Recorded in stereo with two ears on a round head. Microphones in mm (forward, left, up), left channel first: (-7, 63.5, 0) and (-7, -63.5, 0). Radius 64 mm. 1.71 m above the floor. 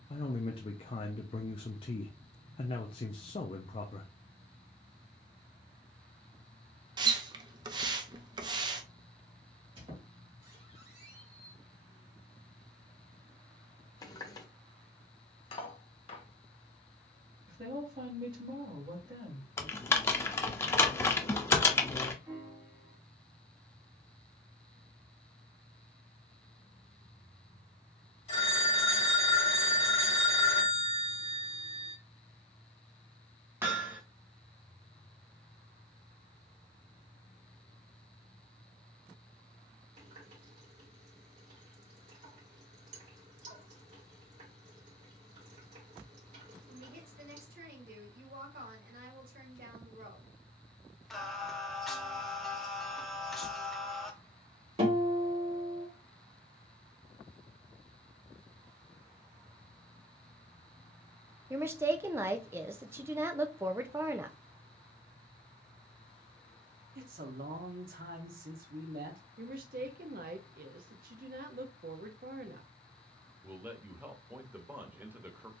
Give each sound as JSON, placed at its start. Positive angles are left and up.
{"t": 0.1, "sound": "a man speaking", "side_deg": 35, "distance_m": 0.6}
{"t": 7.0, "sound": "a splash", "side_deg": -30, "distance_m": 0.5}
{"t": 9.8, "sound": "a squeak", "side_deg": -35, "distance_m": 2.0}
{"t": 14.0, "sound": "a running tap", "side_deg": 25, "distance_m": 0.7}
{"t": 15.5, "sound": "cutlery clinking", "side_deg": 40, "distance_m": 1.0}
{"t": 17.5, "sound": "a woman speaking", "side_deg": -40, "distance_m": 2.5}
{"t": 19.6, "sound": "typing on a keyboard", "side_deg": 20, "distance_m": 0.7}
{"t": 22.3, "sound": "a piano", "side_deg": -20, "distance_m": 1.1}
{"t": 28.3, "sound": "a phone ringing", "side_deg": 40, "distance_m": 2.0}
{"t": 33.6, "sound": "hammering", "side_deg": -15, "distance_m": 1.2}
{"t": 40.0, "sound": "a running tap", "side_deg": -45, "distance_m": 2.5}
{"t": 46.7, "sound": "a woman speaking", "side_deg": -75, "distance_m": 2.0}
{"t": 51.1, "sound": "singing", "side_deg": 0, "distance_m": 1.0}
{"t": 54.8, "sound": "a guitar", "side_deg": -40, "distance_m": 2.0}
{"t": 61.5, "sound": "a woman speaking", "side_deg": -15, "distance_m": 0.5}
{"t": 67.0, "sound": "a man speaking", "side_deg": -65, "distance_m": 1.4}
{"t": 69.4, "sound": "a woman speaking", "side_deg": -65, "distance_m": 0.7}
{"t": 73.4, "sound": "a man speaking", "side_deg": -15, "distance_m": 0.8}